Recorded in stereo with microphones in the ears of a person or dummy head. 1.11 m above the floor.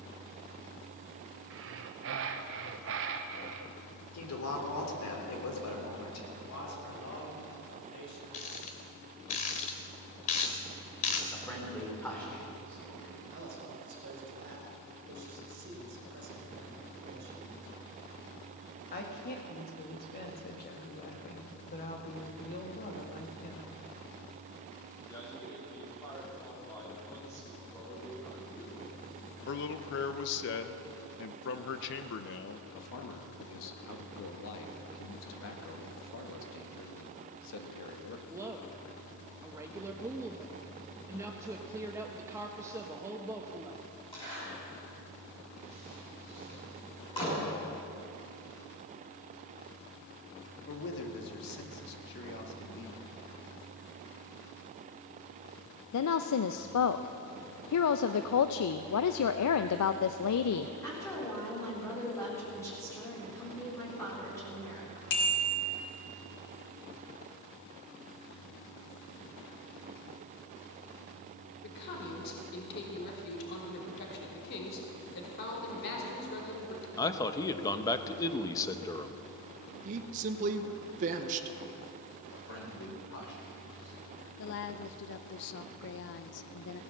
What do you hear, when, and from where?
1.5 s breathing: 50° right (ahead or behind), 0.8 m
4.1 s a woman speaking: 80° left, 3 m
6.4 s a man speaking: 85° left, 5.5 m
8.3 s a rattle: 40° left (ahead or behind), 1.1 m
11.3 s a man speaking: 15° left (ahead or behind), 3.5 m
13.3 s a man speaking: 45° right (ahead or behind), 4 m
18.9 s a woman speaking: 45° left (ahead or behind), 1.9 m
25.1 s a man speaking: 20° left (ahead or behind), 3 m
29.5 s a man speaking: 50° left (ahead or behind), 0.8 m
32.7 s a man speaking: 65° left (ahead or behind), 1.6 m
38.3 s a woman speaking: 20° right (ahead or behind), 0.9 m
44.1 s a zipper: 30° left (ahead or behind), 7 m
50.6 s a man speaking: 55° left (ahead or behind), 2.5 m
55.9 s a woman speaking: 80° left, 0.6 m
60.8 s a woman speaking: 20° left (ahead or behind), 3.5 m
65.1 s a bicycle bell: 60° left (ahead or behind), 3.5 m
71.6 s a man speaking: 55° left (ahead or behind), 3.5 m
77.0 s a man speaking: 15° left (ahead or behind), 0.9 m
79.8 s a woman speaking: 40° right (ahead or behind), 0.7 m
82.3 s a man speaking: 75° left (ahead or behind), 4 m
84.4 s a woman speaking: 50° left (ahead or behind), 0.5 m